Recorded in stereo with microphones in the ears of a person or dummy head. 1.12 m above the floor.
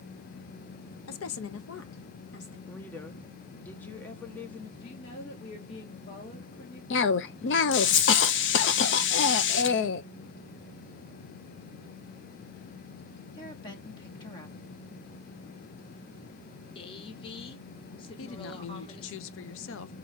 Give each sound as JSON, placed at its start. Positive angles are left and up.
{"t": 1.1, "sound": "a woman speaking", "side_deg": 75, "distance_m": 0.7}
{"t": 2.7, "sound": "a woman speaking", "side_deg": 15, "distance_m": 0.6}
{"t": 4.8, "sound": "a woman speaking", "side_deg": 50, "distance_m": 1.6}
{"t": 6.9, "sound": "a cough", "side_deg": 60, "distance_m": 0.6}
{"t": 13.3, "sound": "a woman speaking", "side_deg": 25, "distance_m": 1.0}
{"t": 16.8, "sound": "a woman speaking", "side_deg": 30, "distance_m": 1.3}
{"t": 18.2, "sound": "a woman speaking", "side_deg": 65, "distance_m": 0.7}